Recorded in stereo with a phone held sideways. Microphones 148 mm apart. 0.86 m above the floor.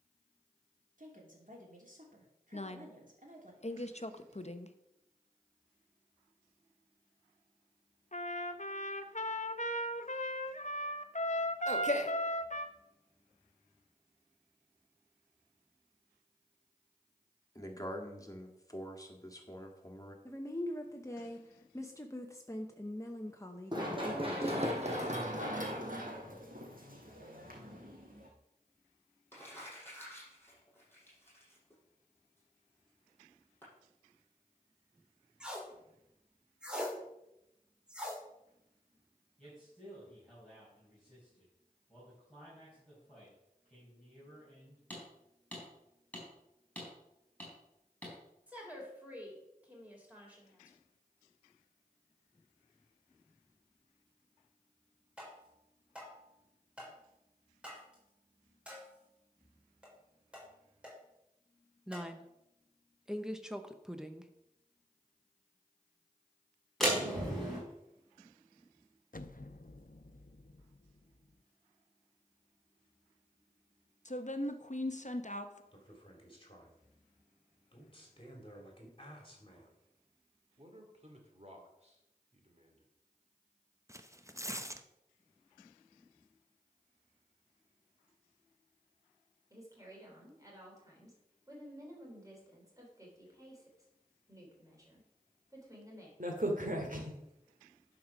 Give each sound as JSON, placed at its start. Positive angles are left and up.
{"t": 1.0, "sound": "a woman speaking", "side_deg": -60, "distance_m": 2.5}
{"t": 2.5, "sound": "a woman speaking", "side_deg": 45, "distance_m": 0.7}
{"t": 8.1, "sound": "a trumpet", "side_deg": 50, "distance_m": 0.7}
{"t": 11.7, "sound": "a man speaking", "side_deg": 50, "distance_m": 1.4}
{"t": 17.6, "sound": "a man speaking", "side_deg": 20, "distance_m": 1.6}
{"t": 20.2, "sound": "a woman speaking", "side_deg": 20, "distance_m": 0.8}
{"t": 23.7, "sound": "running footsteps", "side_deg": -30, "distance_m": 2.0}
{"t": 29.3, "sound": "crumpling", "side_deg": 15, "distance_m": 6.5}
{"t": 35.4, "sound": "tape being pulled", "side_deg": -5, "distance_m": 2.5}
{"t": 39.4, "sound": "a man speaking", "side_deg": 0, "distance_m": 5.0}
{"t": 44.9, "sound": "hammering", "side_deg": 10, "distance_m": 3.5}
{"t": 48.5, "sound": "a woman speaking", "side_deg": -10, "distance_m": 3.0}
{"t": 55.2, "sound": "tapping", "side_deg": -5, "distance_m": 4.0}
{"t": 61.9, "sound": "a woman speaking", "side_deg": -5, "distance_m": 0.7}
{"t": 66.8, "sound": "a door slam", "side_deg": 0, "distance_m": 4.5}
{"t": 69.1, "sound": "an explosion", "side_deg": 65, "distance_m": 0.6}
{"t": 74.0, "sound": "a woman speaking", "side_deg": 50, "distance_m": 0.7}
{"t": 75.7, "sound": "a man speaking", "side_deg": 35, "distance_m": 3.0}
{"t": 80.6, "sound": "a man speaking", "side_deg": -45, "distance_m": 2.5}
{"t": 83.9, "sound": "tearing paper", "side_deg": -20, "distance_m": 0.6}
{"t": 89.5, "sound": "a woman speaking", "side_deg": -20, "distance_m": 4.0}
{"t": 96.2, "sound": "a crack", "side_deg": -65, "distance_m": 1.6}